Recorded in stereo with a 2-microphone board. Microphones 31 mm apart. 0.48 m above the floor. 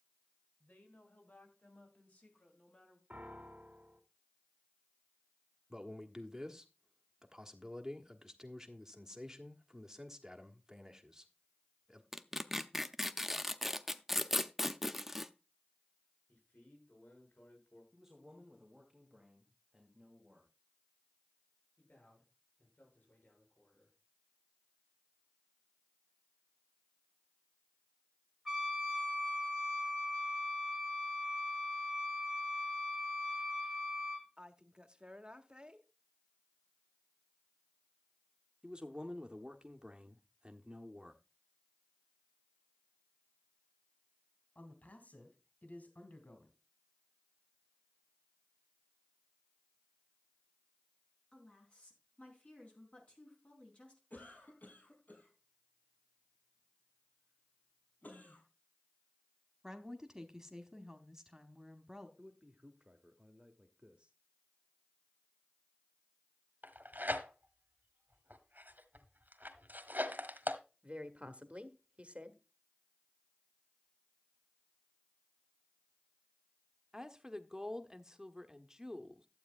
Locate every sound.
0.6 s a woman speaking: 70° left (ahead or behind), 3.5 m; by 3.0 s 45° left (ahead or behind), 3.5 m
3.1 s a piano: 40° right (ahead or behind), 2.5 m
5.7 s a man speaking: 15° right (ahead or behind), 1.5 m
12.1 s tearing paper: 5° right (ahead or behind), 0.7 m
16.3 s a man speaking: 80° left, 8 m
17.9 s a man speaking: 10° right (ahead or behind), 2.5 m
21.8 s a man speaking: 80° left, 8.5 m
28.4 s a trumpet: 5° right (ahead or behind), 5 m
34.4 s a woman speaking: 25° right (ahead or behind), 1.2 m
38.6 s a man speaking: 30° right (ahead or behind), 0.8 m
44.5 s a man speaking: 60° left (ahead or behind), 2 m
51.3 s a woman speaking: 40° left (ahead or behind), 4.5 m
54.1 s a cough: 65° left (ahead or behind), 5 m
59.6 s a woman speaking: 15° right (ahead or behind), 1.2 m
62.2 s a man speaking: 30° right (ahead or behind), 1.3 m
66.6 s tearing paper: 80° right, 1.2 m
70.8 s a woman speaking: 40° right (ahead or behind), 1.1 m
76.9 s a woman speaking: 15° right (ahead or behind), 0.9 m